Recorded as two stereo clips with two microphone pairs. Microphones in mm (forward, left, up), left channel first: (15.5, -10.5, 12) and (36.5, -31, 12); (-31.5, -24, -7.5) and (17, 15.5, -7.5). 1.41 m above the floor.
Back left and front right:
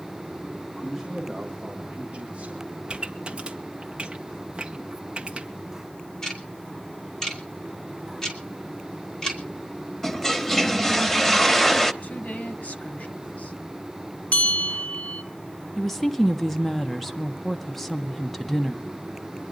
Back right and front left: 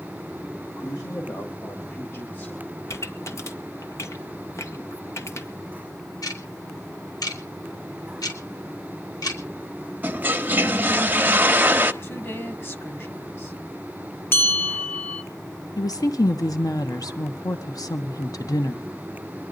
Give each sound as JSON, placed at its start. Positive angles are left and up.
{"t": 0.8, "sound": "a man speaking", "azimuth_deg": -130, "distance_m": 2.5}
{"t": 2.9, "sound": "a pop", "azimuth_deg": -100, "distance_m": 1.7}
{"t": 6.2, "sound": "ticking", "azimuth_deg": -150, "distance_m": 3.0}
{"t": 10.0, "sound": "a toilet flushing", "azimuth_deg": 55, "distance_m": 0.9}
{"t": 12.0, "sound": "a woman speaking", "azimuth_deg": 170, "distance_m": 1.6}
{"t": 14.3, "sound": "a bell", "azimuth_deg": 170, "distance_m": 1.2}
{"t": 15.8, "sound": "a woman speaking", "azimuth_deg": -135, "distance_m": 0.9}